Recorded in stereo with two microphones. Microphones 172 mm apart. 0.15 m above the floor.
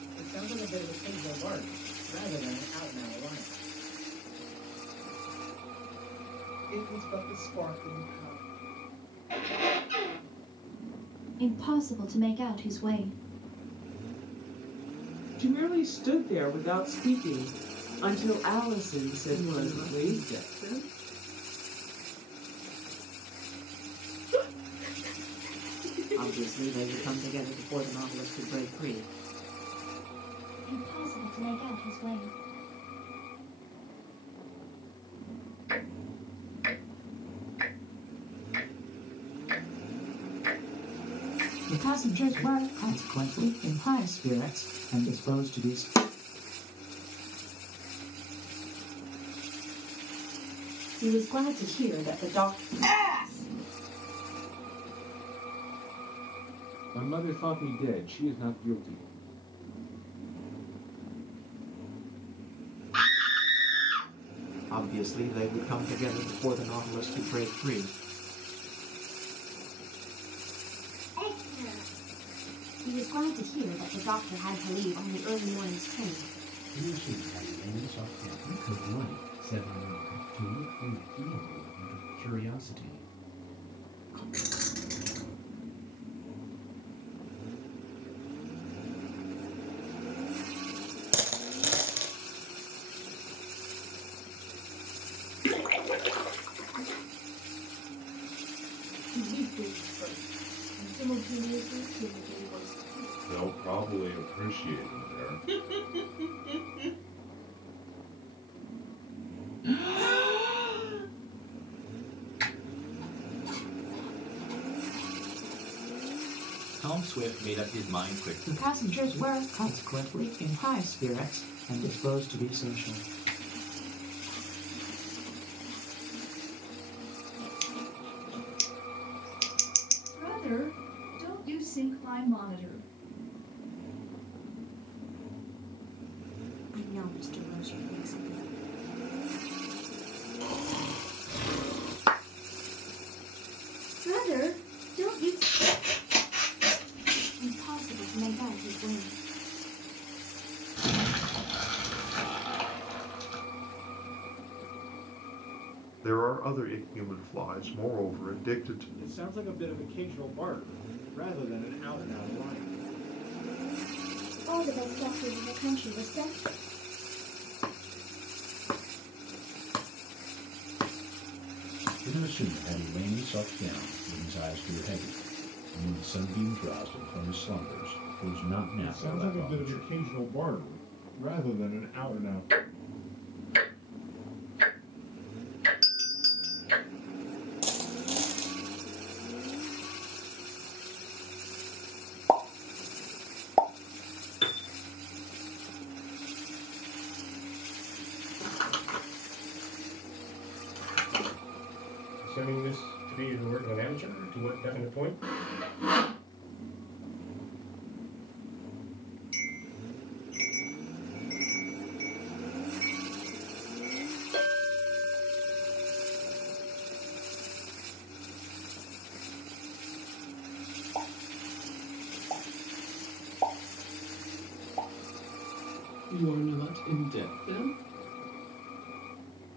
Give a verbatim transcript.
It sounds like a bit of a casual bark, rather than an out-and-out alarm. It was but the spark in the powder. Impossible to make out his way. She merely stood there without speaking until Allison said pleasantly, Dexter. Obviously, they would come together before the Nautilus could break free. Impossible to make out his way. The passengers were, consequently, in high spirits and disposed to be... He was glad to hear that the doctor... Ass! My mother thought me dead. She is not guilty. Obviously, they would come together before the Nautilus could break free. He was glad to hear that the doctor had to leave on the early morning's train. You should have remained off camp. Good night, said my mother, to look through the keyhole out of curiosity. Simultaneously communicating voice to Peter. They'll probably appreciate him there. Tom Swift made up his mind quickly. The passengers were, consequently, in high spirits and disposed to be social. Brother, don't you sync my monitor? I know Mister Rozier thinks of me. Brother, don't you... Impossible to make out his way. There are other inhuman flies, moreover, addicted to... It sounds like a bit of occasional bark, rather than an out-and-out alarm. All the best doctors in the country were sent... No sooner had he lain himself down than his eyes grew heavy, and when the sunbeams roused him from his slumbers, it was not now. It sounds like a bit of occasional bark, rather than an out-and-out... Assuming this to be the work of an amateur, to what definite point? You are not in debt, then?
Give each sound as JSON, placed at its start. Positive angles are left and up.
{"t": 0.1, "sound": "a man speaking", "side_deg": 20, "distance_m": 2.0}
{"t": 6.7, "sound": "a woman speaking", "side_deg": 55, "distance_m": 2.0}
{"t": 9.3, "sound": "a squeak", "side_deg": 45, "distance_m": 1.2}
{"t": 11.4, "sound": "a woman speaking", "side_deg": 25, "distance_m": 2.0}
{"t": 15.4, "sound": "a woman speaking", "side_deg": 20, "distance_m": 1.7}
{"t": 19.3, "sound": "a woman speaking", "side_deg": 20, "distance_m": 1.5}
{"t": 24.3, "sound": "a giggle", "side_deg": -55, "distance_m": 0.8}
{"t": 26.2, "sound": "a man speaking", "side_deg": 15, "distance_m": 1.7}
{"t": 30.7, "sound": "a woman speaking", "side_deg": 35, "distance_m": 1.9}
{"t": 35.7, "sound": "ticking", "side_deg": -20, "distance_m": 0.8}
{"t": 41.7, "sound": "a woman speaking", "side_deg": 20, "distance_m": 1.5}
{"t": 46.0, "sound": "a snare drum", "side_deg": 20, "distance_m": 0.6}
{"t": 51.0, "sound": "a woman speaking", "side_deg": -20, "distance_m": 1.7}
{"t": 52.7, "sound": "a shout", "side_deg": -20, "distance_m": 1.2}
{"t": 56.9, "sound": "a man speaking", "side_deg": 35, "distance_m": 1.3}
{"t": 62.9, "sound": "a scream", "side_deg": 0, "distance_m": 1.4}
{"t": 64.7, "sound": "a man speaking", "side_deg": 5, "distance_m": 1.3}
{"t": 71.2, "sound": "a child speaking", "side_deg": -10, "distance_m": 1.2}
{"t": 72.8, "sound": "a woman speaking", "side_deg": -20, "distance_m": 1.1}
{"t": 76.7, "sound": "a man speaking", "side_deg": 50, "distance_m": 2.5}
{"t": 78.4, "sound": "a man speaking", "side_deg": 60, "distance_m": 2.5}
{"t": 84.3, "sound": "keys jangling", "side_deg": 5, "distance_m": 1.5}
{"t": 91.1, "sound": "a dropped coin", "side_deg": -15, "distance_m": 0.6}
{"t": 95.4, "sound": "a splash", "side_deg": 30, "distance_m": 0.6}
{"t": 99.1, "sound": "a woman speaking", "side_deg": -30, "distance_m": 1.4}
{"t": 103.3, "sound": "a man speaking", "side_deg": -5, "distance_m": 2.0}
{"t": 105.5, "sound": "laughter", "side_deg": 0, "distance_m": 2.0}
{"t": 109.6, "sound": "a gasp", "side_deg": 75, "distance_m": 2.0}
{"t": 112.4, "sound": "a squeak", "side_deg": 80, "distance_m": 2.0}
{"t": 116.8, "sound": "a man speaking", "side_deg": -5, "distance_m": 1.1}
{"t": 118.5, "sound": "a woman speaking", "side_deg": 10, "distance_m": 1.3}
{"t": 123.3, "sound": "a squeak", "side_deg": 40, "distance_m": 0.7}
{"t": 127.6, "sound": "scissors", "side_deg": -35, "distance_m": 0.7}
{"t": 130.2, "sound": "a woman speaking", "side_deg": 60, "distance_m": 2.5}
{"t": 136.7, "sound": "a woman speaking", "side_deg": 0, "distance_m": 1.8}
{"t": 140.4, "sound": "snoring", "side_deg": 70, "distance_m": 0.7}
{"t": 142.1, "sound": "a clap", "side_deg": -30, "distance_m": 1.1}
{"t": 144.1, "sound": "a woman speaking", "side_deg": 10, "distance_m": 1.9}
{"t": 145.4, "sound": "scissors", "side_deg": 40, "distance_m": 1.9}
{"t": 147.4, "sound": "a woman speaking", "side_deg": -10, "distance_m": 1.1}
{"t": 150.8, "sound": "crumpling", "side_deg": 0, "distance_m": 2.0}
{"t": 156.0, "sound": "a man speaking", "side_deg": 15, "distance_m": 1.1}
{"t": 159.0, "sound": "a man speaking", "side_deg": 5, "distance_m": 1.3}
{"t": 164.5, "sound": "a woman speaking", "side_deg": -40, "distance_m": 1.9}
{"t": 166.4, "sound": "chopping", "side_deg": 25, "distance_m": 0.6}
{"t": 172.1, "sound": "a man speaking", "side_deg": -35, "distance_m": 1.7}
{"t": 178.8, "sound": "a man speaking", "side_deg": 30, "distance_m": 2.0}
{"t": 182.5, "sound": "ticking", "side_deg": 35, "distance_m": 1.8}
{"t": 185.8, "sound": "a doorbell", "side_deg": -20, "distance_m": 1.4}
{"t": 187.6, "sound": "a dropped coin", "side_deg": -35, "distance_m": 0.9}
{"t": 192.3, "sound": "a pop", "side_deg": -5, "distance_m": 0.5}
{"t": 194.4, "sound": "a piano", "side_deg": 35, "distance_m": 0.8}
{"t": 198.4, "sound": "crumpling", "side_deg": 35, "distance_m": 1.5}
{"t": 202.2, "sound": "a man speaking", "side_deg": 55, "distance_m": 2.0}
{"t": 205.2, "sound": "sawing", "side_deg": 10, "distance_m": 0.8}
{"t": 209.3, "sound": "a bell", "side_deg": -35, "distance_m": 1.1}
{"t": 214.3, "sound": "a clink", "side_deg": 25, "distance_m": 1.0}
{"t": 220.9, "sound": "a pop", "side_deg": 15, "distance_m": 1.3}
{"t": 226.1, "sound": "a woman speaking", "side_deg": 40, "distance_m": 1.8}